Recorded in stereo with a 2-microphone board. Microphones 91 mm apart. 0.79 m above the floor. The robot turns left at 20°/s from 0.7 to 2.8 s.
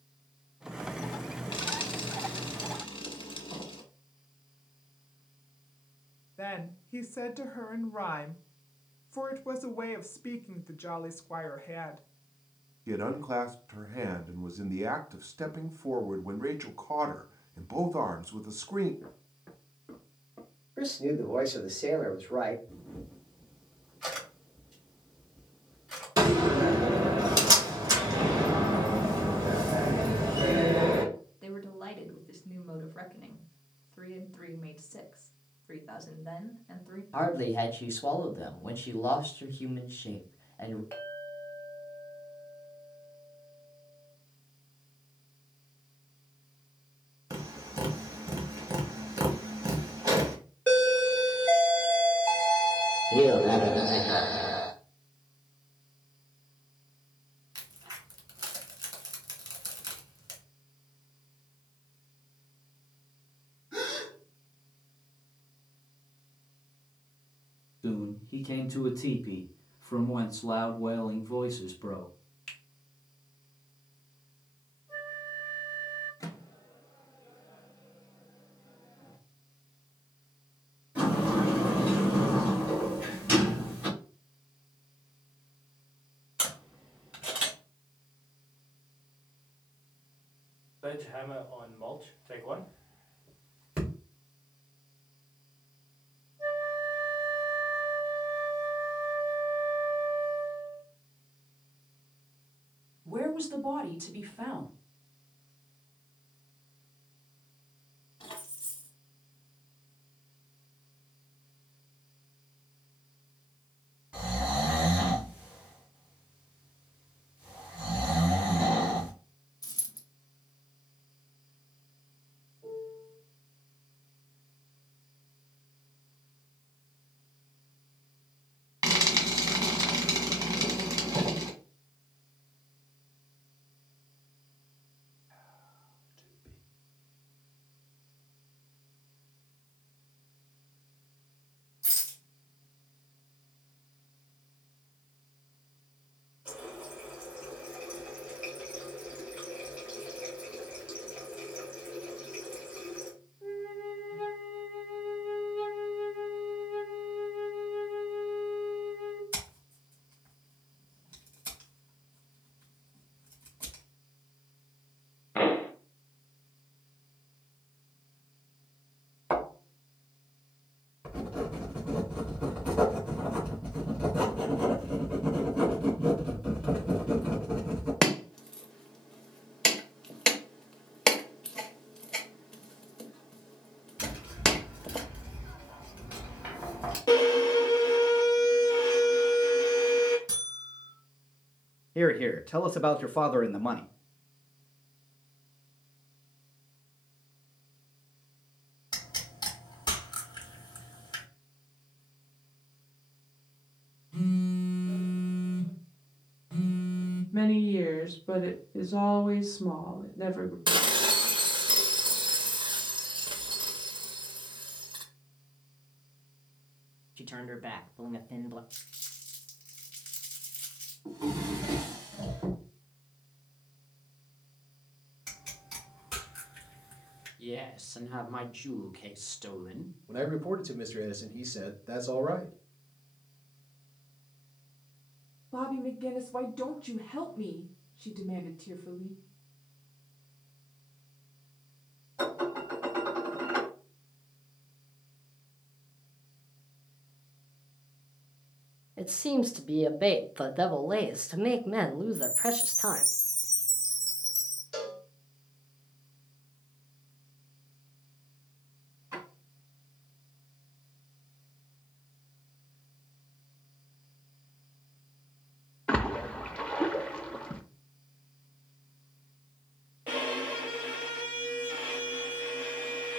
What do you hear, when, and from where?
1.5 s frying: 60° left (ahead or behind), 1.3 m; by 3.8 s 70° left (ahead or behind), 1.3 m
6.4 s a woman speaking: 25° left (ahead or behind), 0.6 m
12.9 s a man speaking: 35° right (ahead or behind), 0.6 m
19.0 s footsteps: centre (ahead or behind), 3 m; by 20.5 s 20° right (ahead or behind), 1.9 m
20.8 s a man speaking: 5° right (ahead or behind), 2.5 m
22.7 s a camera shutter: 5° right (ahead or behind), 2.5 m
26.2 s a door slam: 40° right (ahead or behind), 1.9 m
31.4 s a woman speaking: 10° left (ahead or behind), 1.2 m
37.1 s a man speaking: 25° left (ahead or behind), 0.9 m
40.9 s a clink: 25° left (ahead or behind), 1.7 m
47.3 s tapping: 35° right (ahead or behind), 1.2 m
50.7 s a doorbell: 15° left (ahead or behind), 0.9 m
57.5 s a crack: 45° right (ahead or behind), 1.5 m
63.7 s a gasp: 5° right (ahead or behind), 3 m
67.8 s a man speaking: 40° left (ahead or behind), 1.1 m
72.5 s a finger snap: 5° left (ahead or behind), 1.6 m
74.9 s a flute: 30° right (ahead or behind), 3 m
76.2 s a microwave: 40° left (ahead or behind), 1.0 m
81.0 s a sliding door: 20° right (ahead or behind), 2.5 m
86.4 s a camera shutter: 10° right (ahead or behind), 3 m
90.8 s hammering: 15° right (ahead or behind), 2 m
96.4 s a flute: 35° right (ahead or behind), 3 m
103.0 s a woman speaking: 25° right (ahead or behind), 2.5 m
108.2 s keys jangling: 80° left, 1.1 m
114.1 s snoring: 15° right (ahead or behind), 2.5 m
119.6 s a dropped coin: 45° left (ahead or behind), 1.1 m
122.6 s a piano: centre (ahead or behind), 2.5 m
128.8 s frying: 40° right (ahead or behind), 1.6 m
135.3 s whispering: 5° right (ahead or behind), 2 m
141.8 s a rattle: 30° right (ahead or behind), 2 m
146.4 s a running tap: 10° right (ahead or behind), 3 m
153.4 s a flute: 5° left (ahead or behind), 1.0 m
159.3 s scissors: 20° right (ahead or behind), 3 m
165.3 s a pop: 15° left (ahead or behind), 0.9 m
169.3 s a thud: 15° right (ahead or behind), 2 m
171.0 s writing: 15° right (ahead or behind), 3 m
178.0 s chopping: 10° left (ahead or behind), 0.8 m
184.0 s tapping: 15° right (ahead or behind), 1.9 m
187.1 s a violin: 50° left (ahead or behind), 0.9 m
190.3 s a buzzer: 40° right (ahead or behind), 1.7 m
191.9 s a man speaking: 15° left (ahead or behind), 0.6 m
198.9 s a pop: 50° left (ahead or behind), 1.5 m
204.1 s a phone buzzing: 10° right (ahead or behind), 2 m
207.3 s a woman speaking: 35° left (ahead or behind), 1.2 m
210.7 s dishes clattering: 65° right (ahead or behind), 0.5 m
217.2 s a man speaking: 20° right (ahead or behind), 0.6 m
218.7 s crumpling: 15° left (ahead or behind), 1.9 m
221.1 s a drawer: 40° right (ahead or behind), 1.6 m
225.3 s a pop: centre (ahead or behind), 3 m
227.4 s a woman speaking: centre (ahead or behind), 1.0 m
230.1 s a man speaking: 30° right (ahead or behind), 1.0 m
235.5 s a woman speaking: 10° left (ahead or behind), 1.3 m
242.2 s dishes clattering: 30° right (ahead or behind), 3 m
249.0 s a man speaking: 15° right (ahead or behind), 0.5 m
252.2 s a chime: 45° left (ahead or behind), 0.9 m
254.7 s a cowbell: centre (ahead or behind), 2.5 m
259.1 s a drawer: 30° right (ahead or behind), 3.5 m
265.9 s a splash: 15° left (ahead or behind), 0.6 m
270.1 s a violin: 20° right (ahead or behind), 2.5 m